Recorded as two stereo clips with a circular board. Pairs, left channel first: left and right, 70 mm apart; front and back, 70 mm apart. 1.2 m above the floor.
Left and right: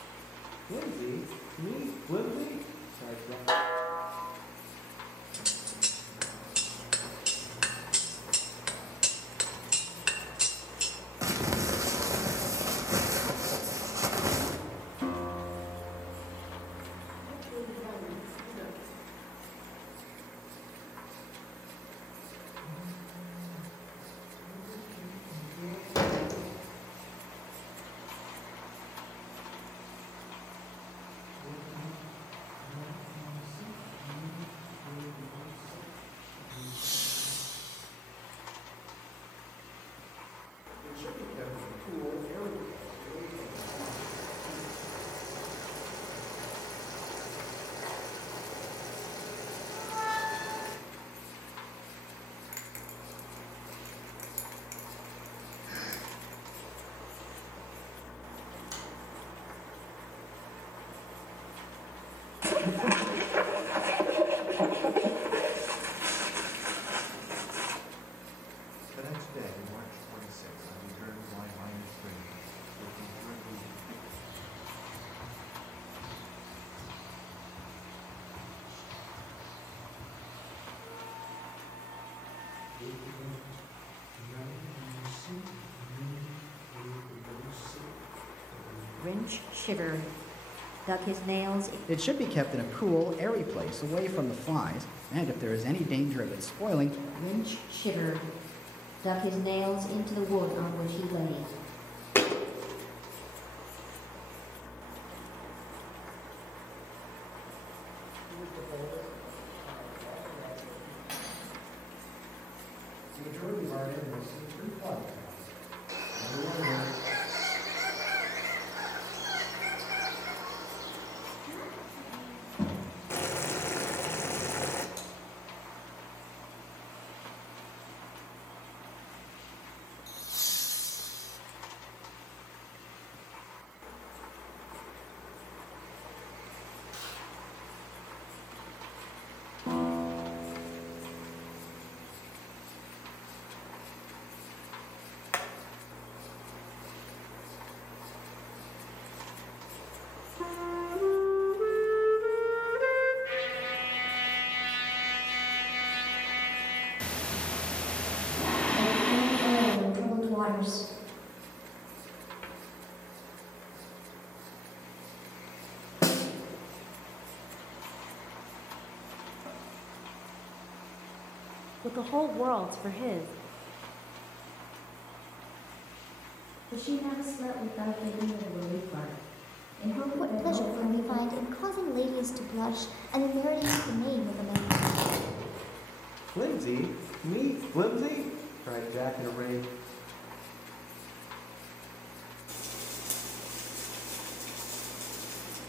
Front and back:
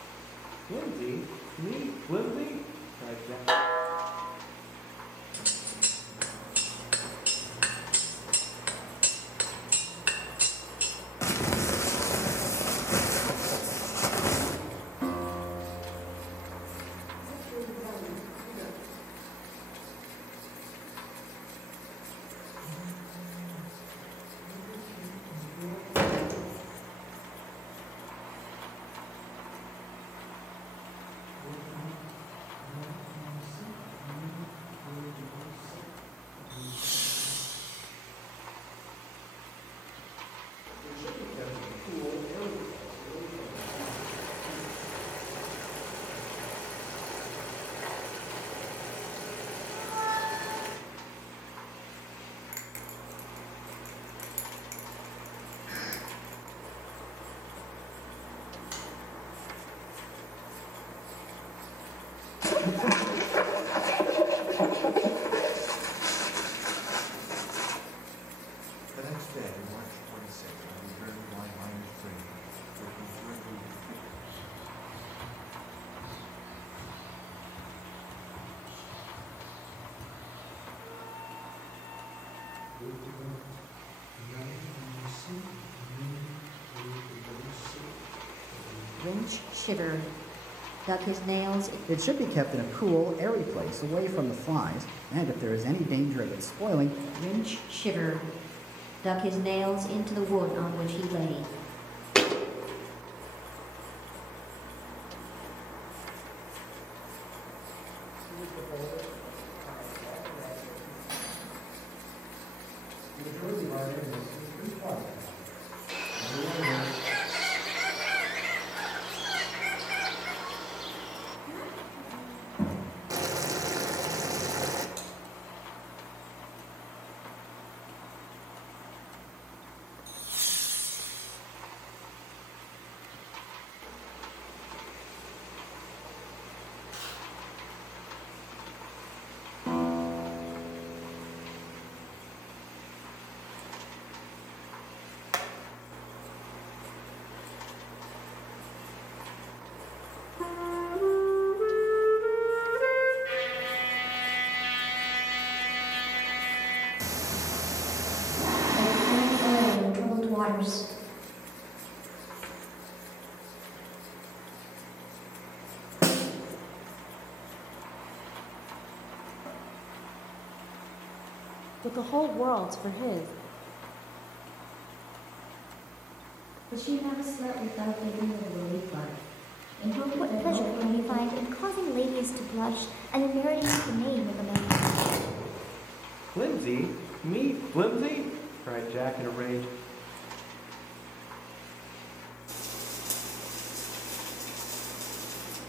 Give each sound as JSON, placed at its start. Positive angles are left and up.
{"t": 0.7, "sound": "a man speaking", "azimuth_deg": 75, "distance_m": 0.8}
{"t": 3.5, "sound": "a snare drum", "azimuth_deg": 105, "distance_m": 2.5}
{"t": 5.3, "sound": "scissors", "azimuth_deg": -160, "distance_m": 0.9}
{"t": 11.2, "sound": "crumpling", "azimuth_deg": -50, "distance_m": 0.7}
{"t": 15.0, "sound": "a guitar", "azimuth_deg": 60, "distance_m": 3.5}
{"t": 17.2, "sound": "a woman speaking", "azimuth_deg": -160, "distance_m": 3.5}
{"t": 22.6, "sound": "a phone buzzing", "azimuth_deg": -130, "distance_m": 1.1}
{"t": 24.4, "sound": "a man speaking", "azimuth_deg": -170, "distance_m": 4.0}
{"t": 25.9, "sound": "a door slam", "azimuth_deg": 120, "distance_m": 1.0}
{"t": 31.4, "sound": "a man speaking", "azimuth_deg": -120, "distance_m": 4.5}
{"t": 36.5, "sound": "laughter", "azimuth_deg": -120, "distance_m": 0.8}
{"t": 40.8, "sound": "a man speaking", "azimuth_deg": 0, "distance_m": 2.5}
{"t": 43.5, "sound": "boiling", "azimuth_deg": 70, "distance_m": 1.2}
{"t": 49.8, "sound": "a squeak", "azimuth_deg": -175, "distance_m": 0.5}
{"t": 52.5, "sound": "a bell", "azimuth_deg": -135, "distance_m": 1.0}
{"t": 55.7, "sound": "a cough", "azimuth_deg": 60, "distance_m": 3.5}
{"t": 58.7, "sound": "a finger snap", "azimuth_deg": -115, "distance_m": 3.5}
{"t": 62.4, "sound": "dishes clattering", "azimuth_deg": -35, "distance_m": 0.5}
{"t": 68.9, "sound": "a man speaking", "azimuth_deg": -140, "distance_m": 1.2}
{"t": 74.1, "sound": "whispering", "azimuth_deg": 120, "distance_m": 2.0}
{"t": 80.8, "sound": "a flute", "azimuth_deg": -115, "distance_m": 2.5}
{"t": 82.7, "sound": "a man speaking", "azimuth_deg": -150, "distance_m": 4.0}
{"t": 89.0, "sound": "a woman speaking", "azimuth_deg": -145, "distance_m": 0.6}
{"t": 91.9, "sound": "a man speaking", "azimuth_deg": 170, "distance_m": 0.5}
{"t": 97.2, "sound": "a woman speaking", "azimuth_deg": 95, "distance_m": 0.8}
{"t": 102.2, "sound": "a thud", "azimuth_deg": 75, "distance_m": 0.8}
{"t": 108.3, "sound": "a man speaking", "azimuth_deg": -55, "distance_m": 1.1}
{"t": 111.1, "sound": "cutlery clinking", "azimuth_deg": -170, "distance_m": 4.5}
{"t": 113.2, "sound": "a man speaking", "azimuth_deg": 155, "distance_m": 2.5}
{"t": 115.9, "sound": "a bird", "azimuth_deg": -95, "distance_m": 0.6}
{"t": 121.5, "sound": "a child speaking", "azimuth_deg": 50, "distance_m": 1.3}
{"t": 123.1, "sound": "boiling", "azimuth_deg": 145, "distance_m": 0.6}
{"t": 125.0, "sound": "typing on a keyboard", "azimuth_deg": 100, "distance_m": 2.5}
{"t": 130.1, "sound": "laughter", "azimuth_deg": 125, "distance_m": 0.8}
{"t": 136.9, "sound": "chewing", "azimuth_deg": -130, "distance_m": 4.5}
{"t": 139.7, "sound": "a guitar", "azimuth_deg": -105, "distance_m": 1.8}
{"t": 145.3, "sound": "hammering", "azimuth_deg": 150, "distance_m": 0.6}
{"t": 150.4, "sound": "a flute", "azimuth_deg": -30, "distance_m": 0.8}
{"t": 153.2, "sound": "a trumpet", "azimuth_deg": -135, "distance_m": 3.0}
{"t": 157.0, "sound": "breathing", "azimuth_deg": 160, "distance_m": 0.5}
{"t": 158.8, "sound": "a woman speaking", "azimuth_deg": -100, "distance_m": 3.0}
{"t": 162.4, "sound": "a cupboard door", "azimuth_deg": 50, "distance_m": 1.0}
{"t": 166.0, "sound": "a snare drum", "azimuth_deg": 135, "distance_m": 1.0}
{"t": 169.4, "sound": "a cupboard door", "azimuth_deg": -45, "distance_m": 1.0}
{"t": 171.8, "sound": "a woman speaking", "azimuth_deg": -25, "distance_m": 0.5}
{"t": 176.7, "sound": "a woman speaking", "azimuth_deg": 145, "distance_m": 1.9}
{"t": 180.2, "sound": "a woman speaking", "azimuth_deg": 60, "distance_m": 0.8}
{"t": 183.6, "sound": "tearing paper", "azimuth_deg": -40, "distance_m": 1.4}
{"t": 186.3, "sound": "a man speaking", "azimuth_deg": 65, "distance_m": 0.9}
{"t": 192.5, "sound": "frying", "azimuth_deg": 35, "distance_m": 2.5}